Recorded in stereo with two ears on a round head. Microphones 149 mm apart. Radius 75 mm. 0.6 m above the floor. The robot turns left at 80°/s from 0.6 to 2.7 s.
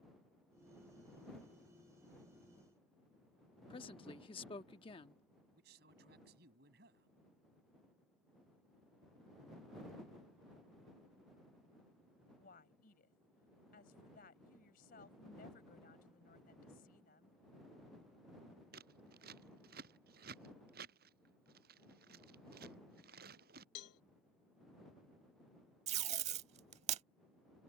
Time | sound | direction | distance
3.7 | a woman speaking | 30° left (ahead or behind) | ?
5.5 | a man speaking | 70° right (ahead or behind) | ?
12.4 | a woman speaking | 60° left (ahead or behind) | ?
18.7 | scissors | 65° right (ahead or behind) | ?
23.8 | a cowbell | 75° left (ahead or behind) | ?
25.9 | tape being pulled | 40° right (ahead or behind) | ?